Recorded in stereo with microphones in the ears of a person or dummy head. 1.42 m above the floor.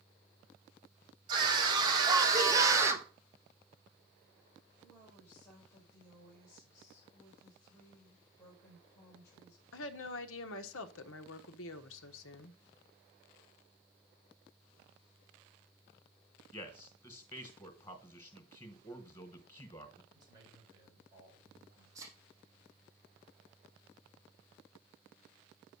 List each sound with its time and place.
1.3 s a scream: 30° right (ahead or behind), 4.5 m; by 3.0 s 15° right (ahead or behind), 2 m
4.8 s a woman speaking: 15° left (ahead or behind), 5.5 m
9.7 s a woman speaking: 80° left, 1.2 m
16.5 s a man speaking: 20° left (ahead or behind), 1.4 m
20.1 s a man speaking: 25° right (ahead or behind), 6 m
21.9 s a thud: 20° right (ahead or behind), 4 m